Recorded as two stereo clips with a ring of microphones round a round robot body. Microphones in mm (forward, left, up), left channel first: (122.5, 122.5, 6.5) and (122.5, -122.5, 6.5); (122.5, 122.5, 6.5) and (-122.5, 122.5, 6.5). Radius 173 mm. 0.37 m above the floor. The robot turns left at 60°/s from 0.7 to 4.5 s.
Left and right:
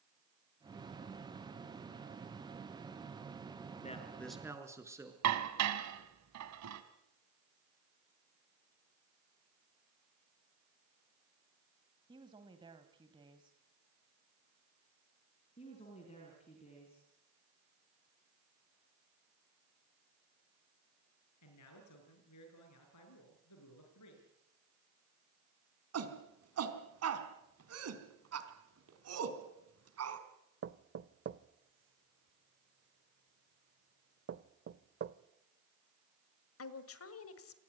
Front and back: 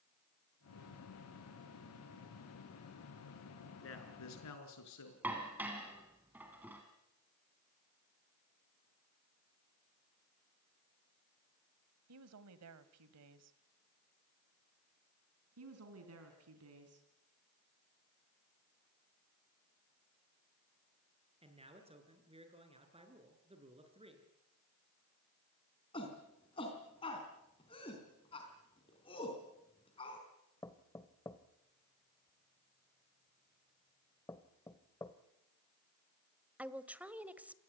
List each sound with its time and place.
3.8 s a man speaking: 30° left, 5.5 m; by 5.1 s 10° right, 5.5 m
5.2 s dishes clattering: 95° right, 2 m
12.1 s a woman speaking: 165° right, 1.7 m
15.6 s a woman speaking: 165° left, 4 m
21.4 s a man speaking: 115° left, 6 m
25.9 s a shout: 75° right, 4 m
30.6 s knocking: 75° right, 0.8 m
36.6 s a woman speaking: 95° left, 1.8 m